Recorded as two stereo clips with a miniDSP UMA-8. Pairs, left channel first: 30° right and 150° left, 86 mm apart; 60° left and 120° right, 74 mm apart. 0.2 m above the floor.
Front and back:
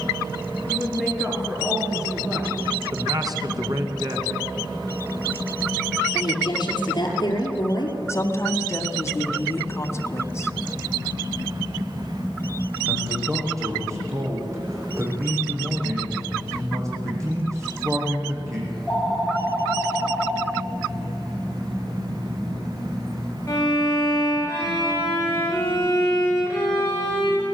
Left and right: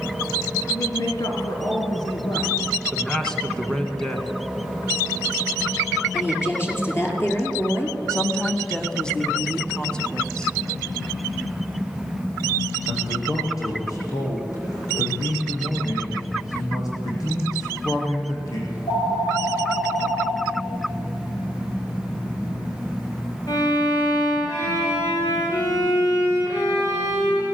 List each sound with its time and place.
0.7 s a woman speaking: 70° left, 3.5 m
2.9 s a man speaking: 135° left, 2 m
6.1 s a woman speaking: 5° left, 5 m
8.1 s a woman speaking: 10° right, 1.8 m
12.9 s a man speaking: 100° left, 8 m
18.7 s a phone ringing: 55° left, 1.8 m
23.5 s a violin: 30° left, 6 m